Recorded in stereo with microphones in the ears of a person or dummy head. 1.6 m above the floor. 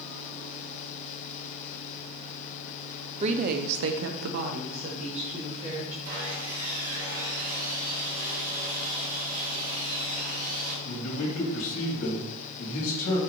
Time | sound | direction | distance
3.2 | a woman speaking | 30° right (ahead or behind) | 0.6 m
6.0 | sawing | 40° right (ahead or behind) | 2.5 m
10.8 | a man speaking | 70° left (ahead or behind) | 2.5 m